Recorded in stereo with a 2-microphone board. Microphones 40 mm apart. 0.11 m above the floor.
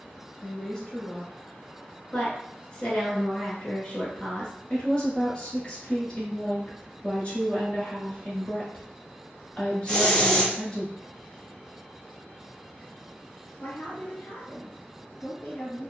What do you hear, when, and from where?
0.4 s a woman speaking: 20° left (ahead or behind), 1.4 m
2.1 s a woman speaking: 25° left (ahead or behind), 1.2 m
4.7 s a woman speaking: 30° left (ahead or behind), 1.4 m
9.9 s a hiss: 20° left (ahead or behind), 1.3 m
13.6 s a woman speaking: 45° left (ahead or behind), 1.7 m